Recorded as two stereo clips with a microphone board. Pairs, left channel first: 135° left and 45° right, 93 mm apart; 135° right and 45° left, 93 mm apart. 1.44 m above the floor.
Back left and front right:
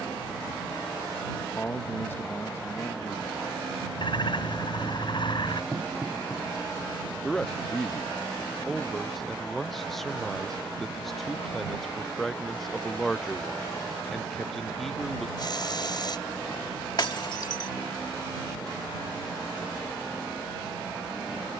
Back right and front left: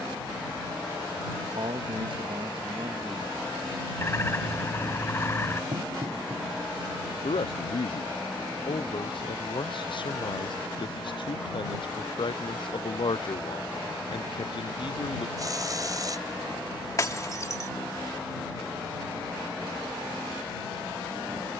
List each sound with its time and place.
1.6 s a man speaking: 70° left
4.0 s a bird: 165° left
5.7 s knocking: 40° left
7.2 s a man speaking: 140° right
8.7 s a man speaking: 140° right
15.4 s a hiss: 95° left
17.0 s breaking glass: 170° left